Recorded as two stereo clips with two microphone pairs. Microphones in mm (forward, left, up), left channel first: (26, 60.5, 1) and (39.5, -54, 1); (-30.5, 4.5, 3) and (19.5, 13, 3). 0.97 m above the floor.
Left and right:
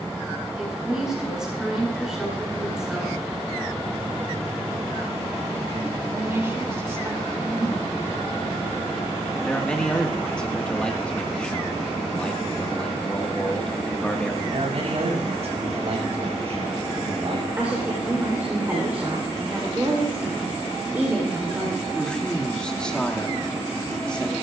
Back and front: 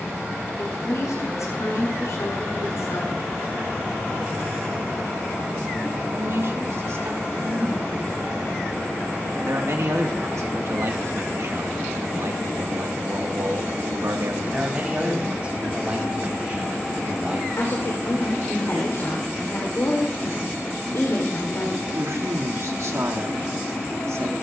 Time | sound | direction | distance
0.6 | a woman speaking | 170° right | 9.5 m
6.1 | a woman speaking | 15° right | 3 m
9.4 | a man speaking | 15° left | 1.8 m
14.4 | a man speaking | 60° right | 7 m
17.6 | a woman speaking | 160° right | 4 m
21.9 | a woman speaking | 15° left | 2.5 m